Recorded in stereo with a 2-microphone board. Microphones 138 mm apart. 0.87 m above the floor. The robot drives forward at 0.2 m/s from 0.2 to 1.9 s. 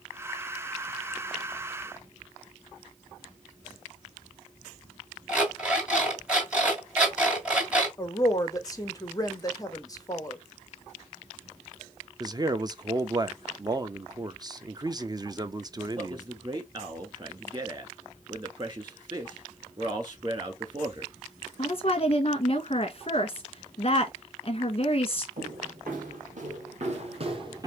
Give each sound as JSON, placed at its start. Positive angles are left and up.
{"t": 5.3, "sound": "an alarm clock", "side_deg": -5, "distance_m": 2.0}
{"t": 8.0, "sound": "a woman speaking", "side_deg": 25, "distance_m": 0.9}
{"t": 12.2, "sound": "a man speaking", "side_deg": -30, "distance_m": 0.5}
{"t": 16.0, "sound": "a man speaking", "side_deg": -35, "distance_m": 1.3}
{"t": 21.6, "sound": "a woman speaking", "side_deg": 45, "distance_m": 1.0}
{"t": 25.4, "sound": "footsteps", "side_deg": -75, "distance_m": 3.0}